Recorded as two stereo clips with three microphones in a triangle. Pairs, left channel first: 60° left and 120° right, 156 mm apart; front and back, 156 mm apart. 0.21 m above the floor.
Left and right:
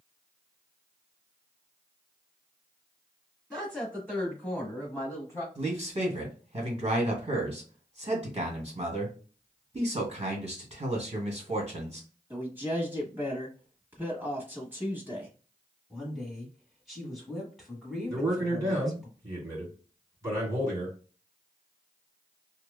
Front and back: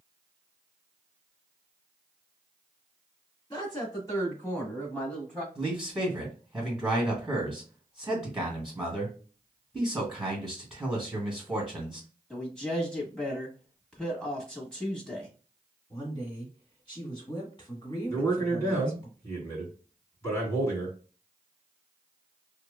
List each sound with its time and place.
3.5 s a woman speaking: 20° right, 1.8 m; by 5.5 s 85° left, 1.6 m
5.5 s a man speaking: 105° right, 1.8 m
12.3 s a man speaking: 75° right, 1.0 m
15.9 s a woman speaking: 35° right, 1.5 m
18.1 s a man speaking: 60° right, 1.9 m